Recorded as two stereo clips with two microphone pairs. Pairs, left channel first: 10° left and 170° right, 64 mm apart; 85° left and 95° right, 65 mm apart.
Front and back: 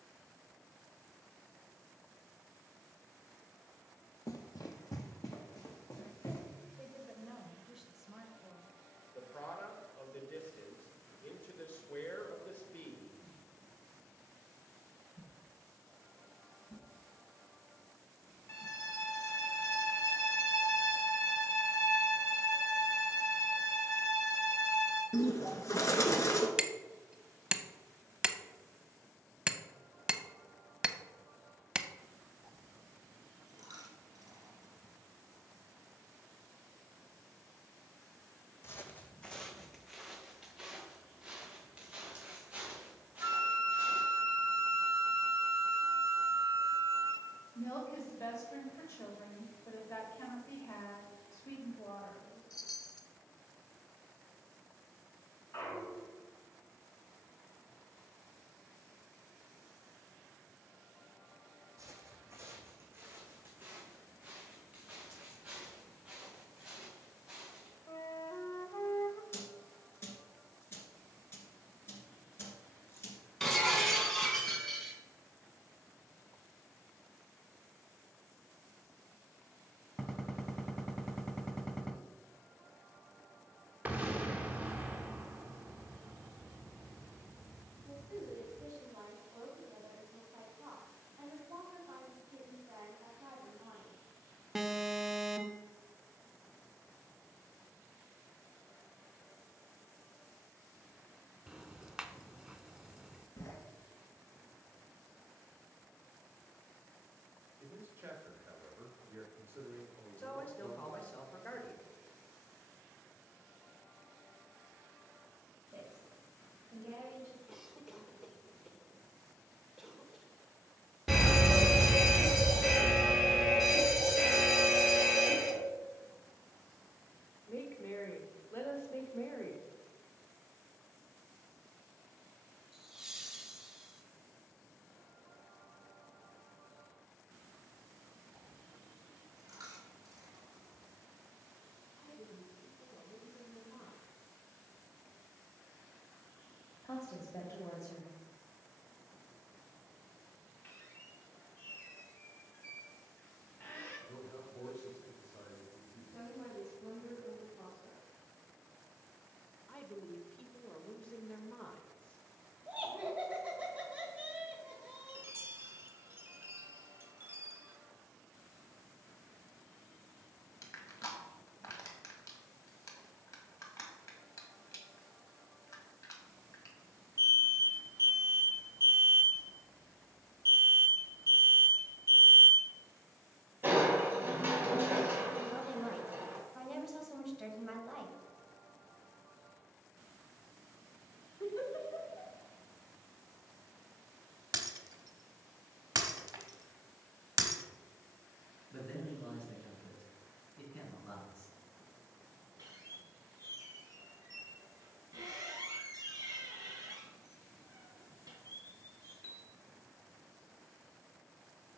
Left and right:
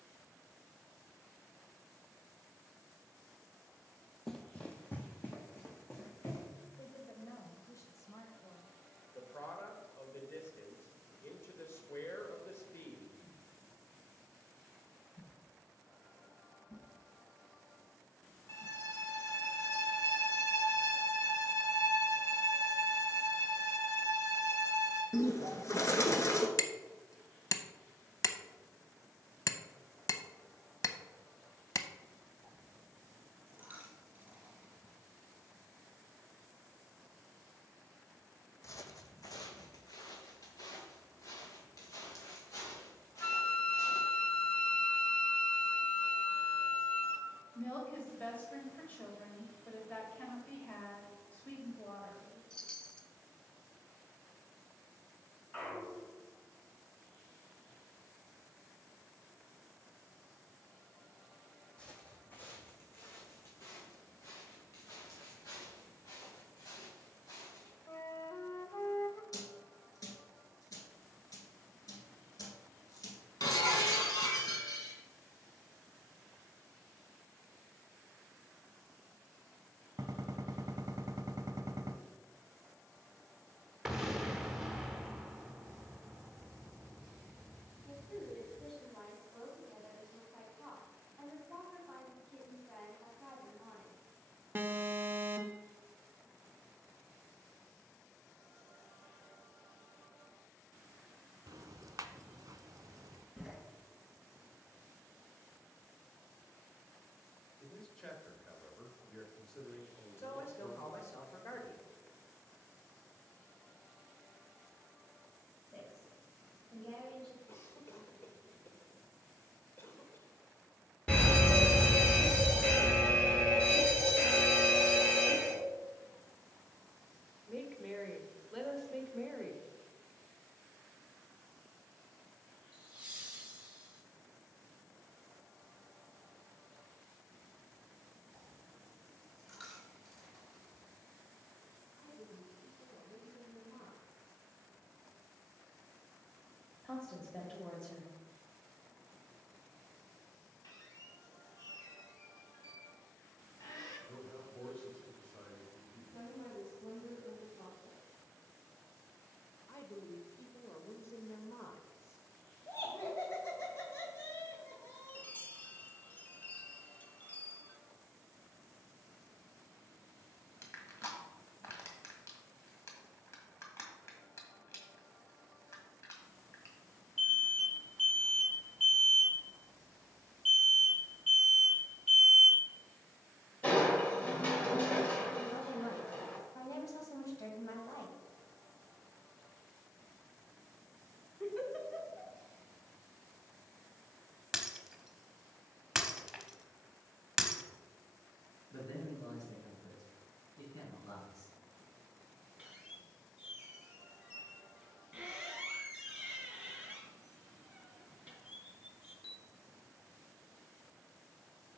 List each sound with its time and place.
4.3 s running footsteps: straight ahead, 0.8 m; by 6.5 s 30° left, 2.5 m
6.7 s a woman speaking: 105° left, 1.6 m
9.1 s a man speaking: 55° left, 1.4 m
13.2 s a whoosh: 90° left, 2.5 m
18.5 s a violin: 45° left, 1.4 m
25.1 s a bird: 45° left, 1.0 m
26.6 s hammering: 115° left, 0.5 m
32.4 s a dropped coin: 160° right, 2.5 m
38.6 s footsteps: 50° left, 0.8 m; by 44.2 s 125° left, 4.5 m
43.2 s a flute: 155° left, 1.0 m
47.5 s a woman speaking: 25° left, 2 m
52.5 s a chime: 5° left, 0.6 m
55.5 s a clunk: 20° left, 1.9 m
61.8 s footsteps: 160° left, 1.4 m; by 67.8 s 115° left, 4.5 m
67.9 s a flute: 40° left, 0.5 m
69.3 s a dropped coin: 60° left, 1.8 m
73.4 s breaking glass: 95° left, 1.9 m
80.0 s a gunshot: 70° right, 0.7 m
83.8 s an explosion: 165° right, 1.2 m
87.8 s a woman speaking: 165° left, 2.5 m
94.5 s an alarm: 90° right, 0.5 m
101.5 s ticking: 90° right, 0.6 m
103.4 s a door slam: 15° right, 2.5 m
107.6 s a man speaking: 160° left, 1.3 m
110.2 s a man speaking: 60° left, 1.6 m
115.7 s a woman speaking: 155° left, 2 m
117.5 s a cough: 110° left, 1.2 m
121.1 s a fire alarm: 105° left, 1.8 m
127.5 s a woman speaking: 5° right, 1.3 m
132.7 s laughter: 100° right, 0.8 m
138.3 s a dropped coin: 170° left, 3.5 m
142.0 s a woman speaking: 75° left, 4 m
146.8 s a woman speaking: 10° left, 1.4 m
150.6 s a squeak: 65° left, 1.6 m
154.1 s a man speaking: 25° left, 2.0 m
156.1 s a woman speaking: 85° left, 3 m
159.7 s a woman speaking: 70° left, 1.2 m
162.7 s laughter: 125° left, 2.5 m
165.1 s a chime: 145° left, 0.5 m
170.6 s crushing: 40° left, 1.6 m
177.2 s an alarm: 170° right, 2.5 m
183.6 s crushing: 145° left, 1.6 m
185.4 s a woman speaking: 105° left, 1.9 m
191.4 s a giggle: 5° left, 1.7 m
194.5 s breaking glass: 175° right, 0.8 m
198.7 s a man speaking: 75° left, 4 m
202.6 s a squeak: 170° right, 3 m
209.2 s a piano: 70° left, 1.3 m